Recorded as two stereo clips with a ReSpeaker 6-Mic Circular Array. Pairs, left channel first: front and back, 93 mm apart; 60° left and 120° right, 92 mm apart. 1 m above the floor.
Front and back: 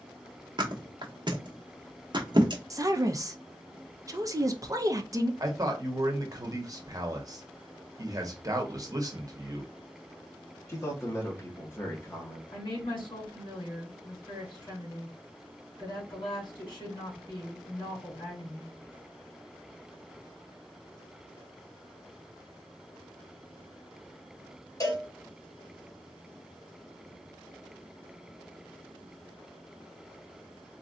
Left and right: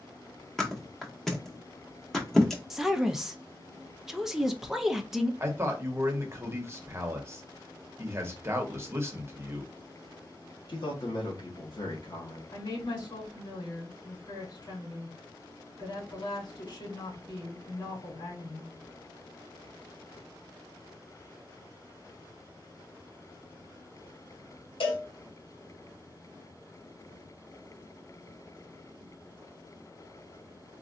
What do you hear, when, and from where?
0.6 s a thud: 145° left, 1.0 m
2.7 s a woman speaking: 155° left, 0.6 m
5.4 s a man speaking: 170° right, 1.0 m
10.7 s a man speaking: 55° left, 1.4 m
12.5 s a woman speaking: 30° left, 3 m
24.8 s a cowbell: 50° left, 2.5 m